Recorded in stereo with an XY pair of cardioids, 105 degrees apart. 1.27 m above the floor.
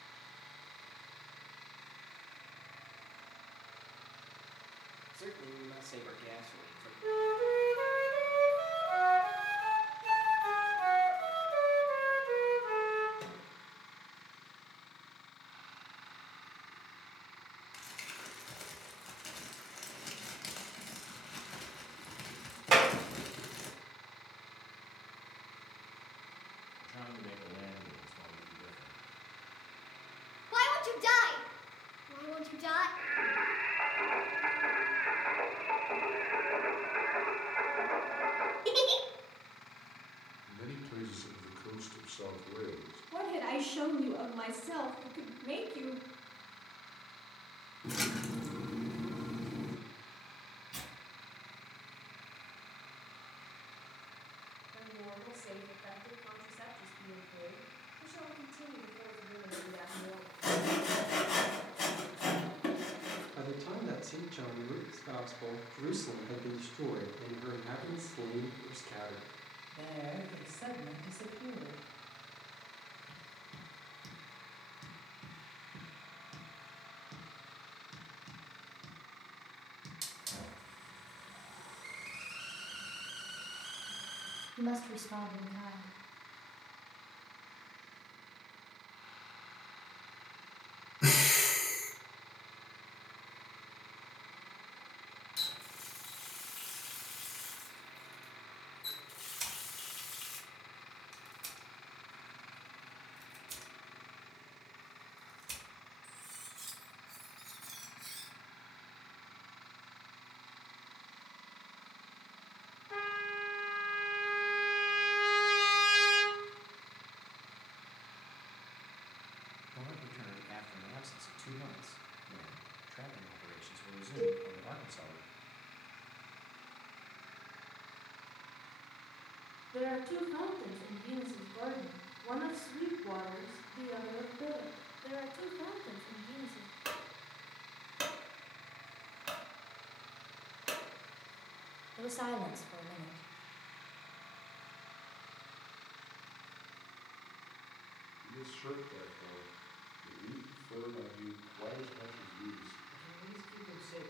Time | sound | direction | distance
5.1 | a man speaking | 65° right | 0.6 m
7.0 | a flute | 70° right | 0.9 m
13.2 | a microwave | 60° left | 0.7 m
17.7 | crumpling | 35° left | 0.6 m
22.7 | a clap | 60° right | 0.9 m
26.8 | a man speaking | 50° left | 0.8 m
30.5 | a shout | 60° left | 0.5 m
33.0 | singing | 20° right | 0.7 m
38.6 | a giggle | 25° right | 0.6 m
40.5 | a man speaking | 65° left | 0.6 m
43.1 | a woman speaking | 30° right | 0.9 m
47.8 | a splash | 15° left | 0.6 m
50.7 | tearing paper | 45° right | 1.2 m
54.7 | a woman speaking | 50° right | 0.9 m
59.5 | sawing | 65° left | 1.0 m
63.4 | a man speaking | 60° right | 0.8 m
69.7 | a woman speaking | 50° right | 1.0 m
73.1 | tapping | 40° right | 0.6 m
80.0 | a hiss | 45° right | 1.0 m
84.6 | a woman speaking | 25° right | 0.8 m
91.0 | breathing | 30° left | 0.7 m
95.4 | a running tap | 60° left | 0.8 m
99.4 | scissors | 50° right | 0.9 m
106.0 | cutlery clinking | 35° right | 1.0 m
112.9 | a trumpet | 55° left | 0.8 m
119.7 | a man speaking | straight ahead | 0.6 m
124.2 | a cowbell | 35° right | 0.9 m
129.7 | a woman speaking | 55° right | 0.9 m
135.0 | a woman speaking | 35° left | 0.6 m
136.8 | a clunk | 50° right | 0.9 m
142.0 | a woman speaking | 5° left | 0.6 m
148.2 | a man speaking | 65° left | 1.0 m
152.9 | a man speaking | 45° right | 0.8 m